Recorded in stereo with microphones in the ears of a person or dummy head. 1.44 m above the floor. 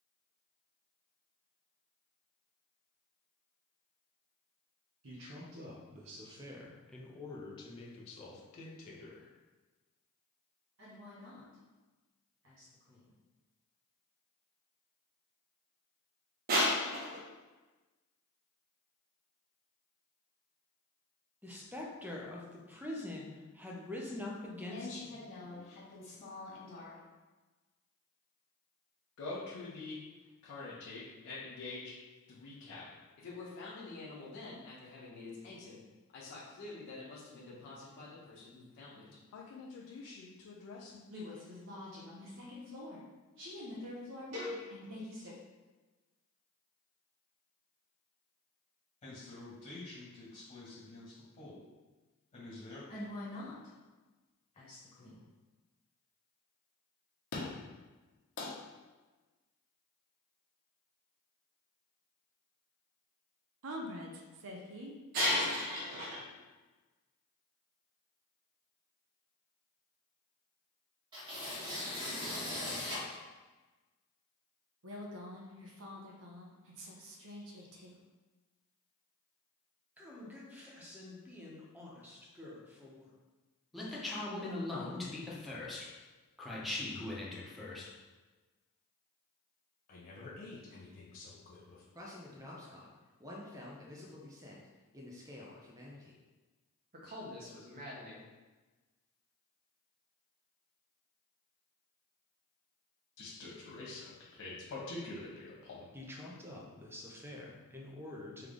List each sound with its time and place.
5.0 s a man speaking: 70° right (ahead or behind), 0.9 m; by 9.3 s 45° left (ahead or behind), 1.6 m
10.8 s a woman speaking: 60° right (ahead or behind), 2.0 m
16.5 s crushing: 40° right (ahead or behind), 0.6 m
21.4 s a woman speaking: 10° right (ahead or behind), 0.7 m
24.6 s a woman speaking: 45° left (ahead or behind), 1.7 m
29.2 s a man speaking: 65° left (ahead or behind), 1.0 m
33.2 s a man speaking: 60° left (ahead or behind), 1.2 m
39.3 s a woman speaking: 70° left (ahead or behind), 0.6 m
41.1 s a woman speaking: 55° right (ahead or behind), 0.8 m
44.3 s a cowbell: 65° right (ahead or behind), 1.6 m
49.0 s a man speaking: 40° left (ahead or behind), 1.9 m
52.9 s a woman speaking: 40° left (ahead or behind), 1.9 m
57.3 s an explosion: 60° left (ahead or behind), 1.2 m
63.6 s a woman speaking: 60° right (ahead or behind), 0.6 m
65.1 s breaking glass: 45° right (ahead or behind), 0.9 m
71.1 s tearing paper: 30° right (ahead or behind), 1.3 m
74.8 s a woman speaking: 65° right (ahead or behind), 0.9 m
80.0 s a woman speaking: 15° right (ahead or behind), 1.1 m
83.7 s a man speaking: 5° right (ahead or behind), 1.0 m
89.9 s a woman speaking: 45° left (ahead or behind), 0.8 m
92.0 s a man speaking: 20° right (ahead or behind), 0.6 m
96.9 s a man speaking: 40° right (ahead or behind), 1.0 m
103.2 s a man speaking: 75° left (ahead or behind), 1.4 m
105.9 s a man speaking: 15° right (ahead or behind), 0.8 m